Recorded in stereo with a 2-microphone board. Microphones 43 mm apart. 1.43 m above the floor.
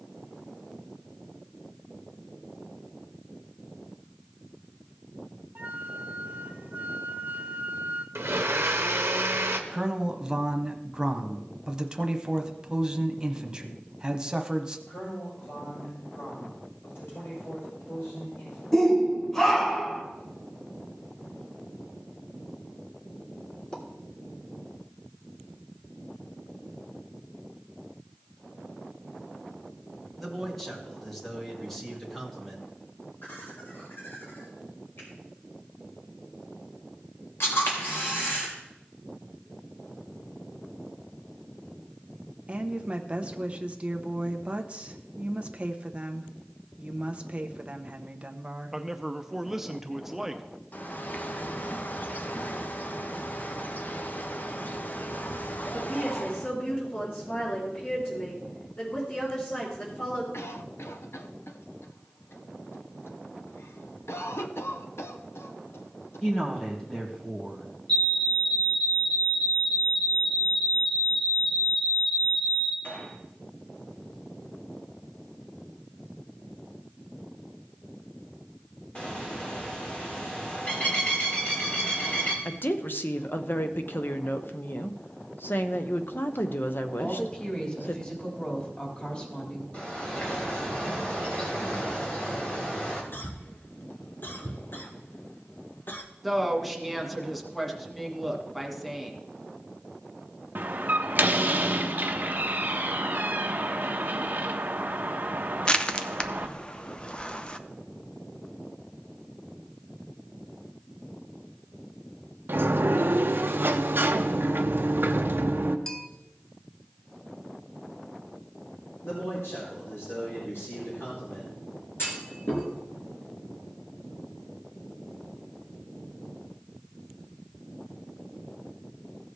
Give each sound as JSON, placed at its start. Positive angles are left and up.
{"t": 5.5, "sound": "a flute", "side_deg": -45, "distance_m": 0.7}
{"t": 8.2, "sound": "a blender", "side_deg": -80, "distance_m": 1.0}
{"t": 9.7, "sound": "a man speaking", "side_deg": -20, "distance_m": 1.1}
{"t": 14.9, "sound": "a man speaking", "side_deg": 80, "distance_m": 6.0}
{"t": 18.7, "sound": "a shout", "side_deg": 5, "distance_m": 1.4}
{"t": 23.7, "sound": "a pop", "side_deg": 25, "distance_m": 3.0}
{"t": 30.2, "sound": "a man speaking", "side_deg": 5, "distance_m": 2.5}
{"t": 33.2, "sound": "laughter", "side_deg": 65, "distance_m": 3.5}
{"t": 35.0, "sound": "a finger snap", "side_deg": 85, "distance_m": 5.5}
{"t": 37.4, "sound": "a camera shutter", "side_deg": 75, "distance_m": 3.5}
{"t": 42.5, "sound": "a woman speaking", "side_deg": -30, "distance_m": 1.0}
{"t": 48.7, "sound": "a man speaking", "side_deg": -10, "distance_m": 0.6}
{"t": 50.7, "sound": "a bird", "side_deg": 45, "distance_m": 0.7}
{"t": 55.7, "sound": "a woman speaking", "side_deg": 55, "distance_m": 3.5}
{"t": 60.3, "sound": "a cough", "side_deg": 80, "distance_m": 0.7}
{"t": 66.2, "sound": "a woman speaking", "side_deg": 25, "distance_m": 1.7}
{"t": 67.9, "sound": "a fire alarm", "side_deg": 25, "distance_m": 1.6}
{"t": 72.8, "sound": "a gunshot", "side_deg": 40, "distance_m": 1.3}
{"t": 79.0, "sound": "a bird", "side_deg": 35, "distance_m": 2.0}
{"t": 82.5, "sound": "a woman speaking", "side_deg": 55, "distance_m": 0.8}
{"t": 87.0, "sound": "a woman speaking", "side_deg": 30, "distance_m": 3.5}
{"t": 89.7, "sound": "a bird", "side_deg": 35, "distance_m": 3.0}
{"t": 93.1, "sound": "a cough", "side_deg": 50, "distance_m": 0.7}
{"t": 96.2, "sound": "a woman speaking", "side_deg": 0, "distance_m": 1.6}
{"t": 100.5, "sound": "a door slam", "side_deg": -50, "distance_m": 0.8}
{"t": 105.7, "sound": "crushing", "side_deg": 25, "distance_m": 0.5}
{"t": 112.5, "sound": "a sliding door", "side_deg": -55, "distance_m": 0.6}
{"t": 115.9, "sound": "a bell", "side_deg": 20, "distance_m": 0.6}
{"t": 119.0, "sound": "a man speaking", "side_deg": 85, "distance_m": 2.5}
{"t": 122.0, "sound": "a clunk", "side_deg": 65, "distance_m": 4.0}